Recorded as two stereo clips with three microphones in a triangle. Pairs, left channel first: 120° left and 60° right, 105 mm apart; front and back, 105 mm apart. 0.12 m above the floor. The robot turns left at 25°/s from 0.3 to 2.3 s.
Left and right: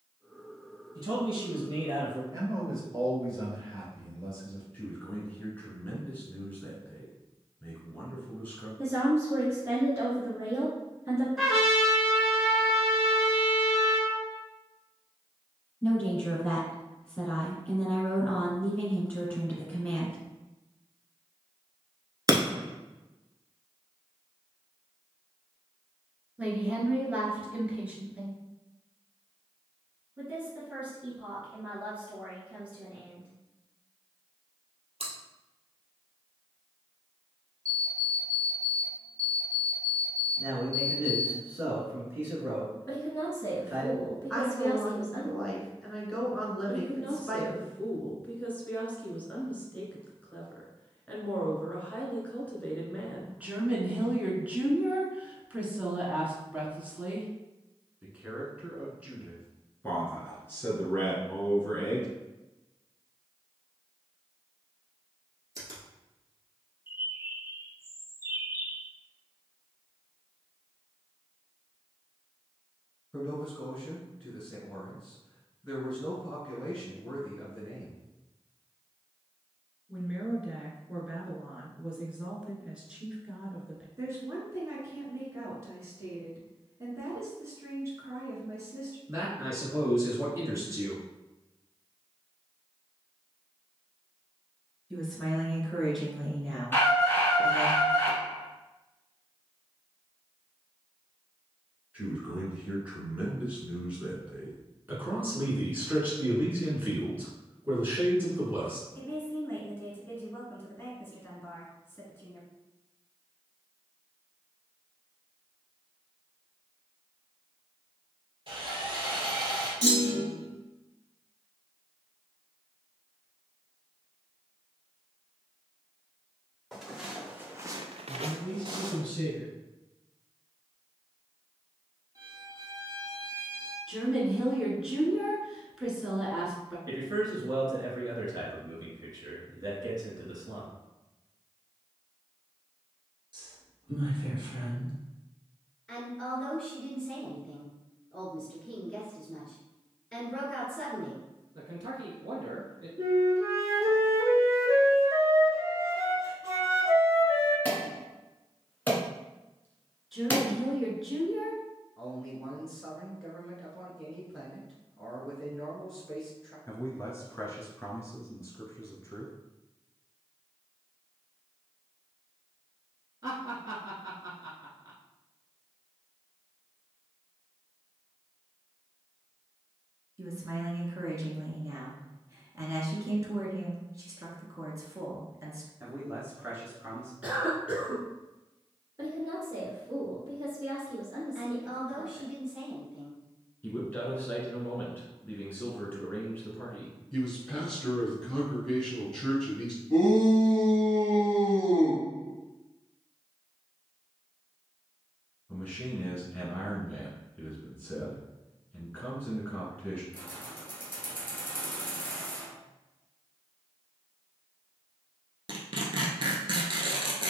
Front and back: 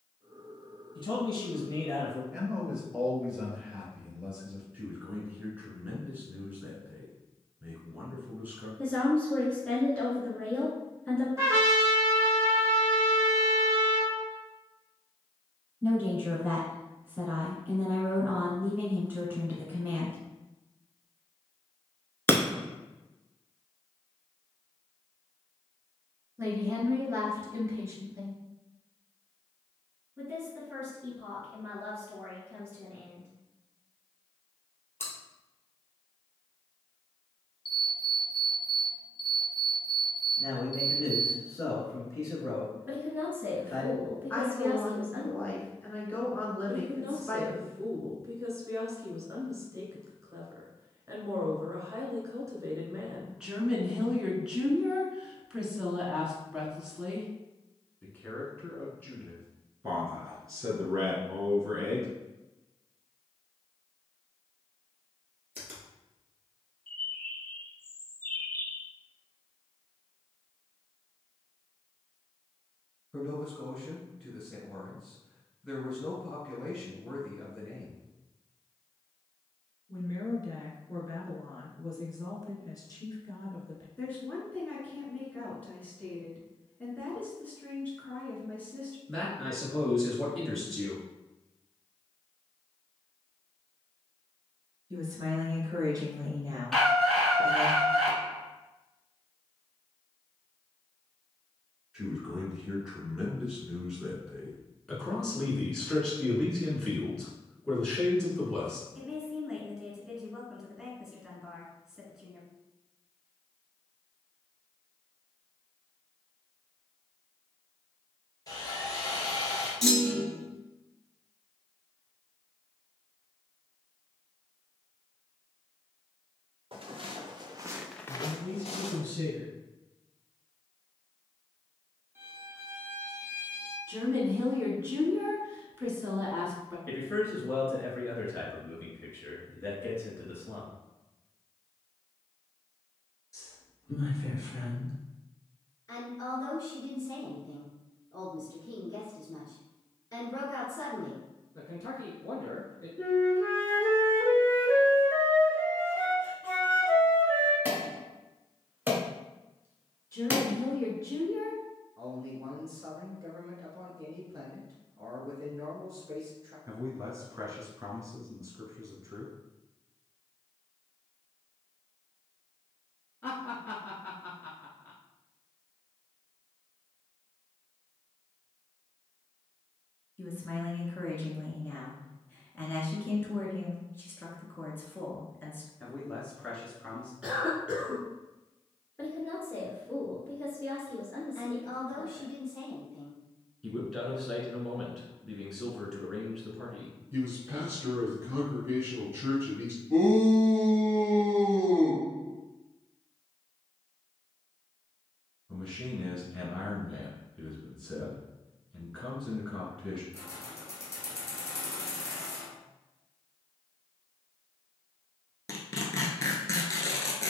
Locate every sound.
0.9 s a man speaking: 20° right, 1.9 m; by 2.2 s 50° right, 1.9 m
2.3 s a man speaking: 100° right, 2.0 m
4.7 s a man speaking: 145° left, 1.3 m
8.8 s a woman speaking: 70° right, 1.2 m
11.4 s a trumpet: 145° right, 1.5 m
15.8 s a woman speaking: 150° left, 1.7 m
22.3 s breaking glass: 55° right, 0.8 m
26.4 s a woman speaking: 130° right, 1.4 m
30.2 s a woman speaking: 125° right, 2.0 m
35.0 s chewing: 65° right, 1.4 m
37.6 s an alarm clock: 5° right, 1.4 m
40.4 s a man speaking: 20° right, 1.8 m
42.8 s a woman speaking: 135° left, 1.2 m
44.3 s a woman speaking: 45° left, 1.2 m
46.6 s a woman speaking: straight behind, 1.2 m
53.4 s a woman speaking: 110° right, 1.1 m
58.0 s a man speaking: 15° right, 1.2 m
59.8 s a man speaking: 175° left, 2.0 m
65.5 s a finger snap: 110° right, 1.7 m
66.9 s a bird: 45° right, 0.5 m
73.1 s a man speaking: 60° left, 1.2 m
79.9 s a woman speaking: 15° left, 1.3 m
84.0 s a woman speaking: 60° right, 1.6 m
89.1 s a man speaking: 85° right, 1.9 m
94.9 s a woman speaking: 155° right, 1.8 m
96.7 s a scream: 85° left, 1.4 m
101.9 s a man speaking: 105° right, 1.8 m
104.9 s a man speaking: 75° right, 1.6 m
109.0 s a woman speaking: 105° left, 1.2 m
118.5 s sawing: 45° right, 1.8 m
119.8 s a clunk: 90° right, 1.6 m
126.7 s footsteps: 150° right, 1.9 m; by 129.0 s 5° right, 1.5 m
128.1 s a man speaking: 175° left, 1.8 m
132.2 s a violin: 110° right, 0.8 m
133.9 s a woman speaking: 140° right, 1.3 m
136.9 s a man speaking: 55° right, 1.4 m
143.3 s a woman speaking: 45° right, 1.8 m
145.9 s a woman speaking: 45° left, 2.0 m
151.6 s a man speaking: 40° right, 1.4 m
153.0 s a flute: 55° right, 0.8 m
157.7 s an alarm: 150° left, 1.1 m
160.1 s a woman speaking: 30° left, 1.4 m
162.0 s a man speaking: 155° right, 1.6 m
166.7 s a man speaking: 155° left, 1.3 m
173.2 s laughter: 50° right, 1.5 m
180.2 s a woman speaking: 50° right, 1.2 m
185.8 s a man speaking: 70° right, 1.3 m
187.2 s a cough: 115° right, 1.5 m
189.0 s a woman speaking: 60° right, 1.8 m
191.3 s a woman speaking: 20° left, 1.7 m
193.6 s a man speaking: 80° left, 1.7 m
197.1 s a man speaking: 165° right, 1.7 m
199.9 s a shout: 45° left, 1.8 m
205.5 s a man speaking: 75° left, 1.5 m
210.1 s keys jangling: 50° left, 1.4 m
215.5 s tearing paper: 50° right, 0.9 m